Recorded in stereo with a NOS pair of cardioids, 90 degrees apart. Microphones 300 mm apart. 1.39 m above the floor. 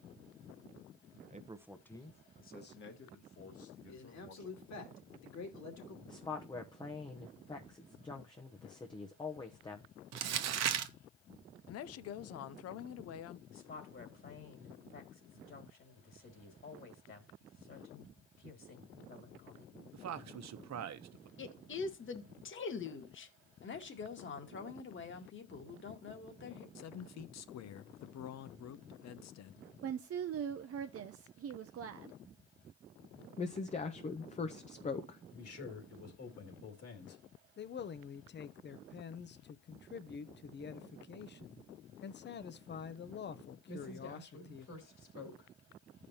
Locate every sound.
1.3 s a man speaking: 25° right, 0.9 m; by 4.9 s 60° left, 3 m
3.9 s a man speaking: 60° left, 3 m
6.1 s a woman speaking: 15° left, 0.8 m
10.1 s crumpling: 60° right, 0.9 m
11.7 s a woman speaking: 55° left, 0.5 m
13.5 s a woman speaking: 40° left, 2 m
19.9 s a man speaking: 60° right, 1.0 m
21.4 s a woman speaking: 40° left, 1.3 m
23.6 s a woman speaking: 40° left, 1.8 m
26.8 s a man speaking: 65° left, 0.8 m
29.8 s a woman speaking: 50° right, 0.6 m
33.4 s a woman speaking: 25° left, 0.7 m
35.3 s a man speaking: 55° left, 2.5 m
37.6 s a man speaking: 35° left, 0.8 m
43.7 s a woman speaking: 55° left, 2.5 m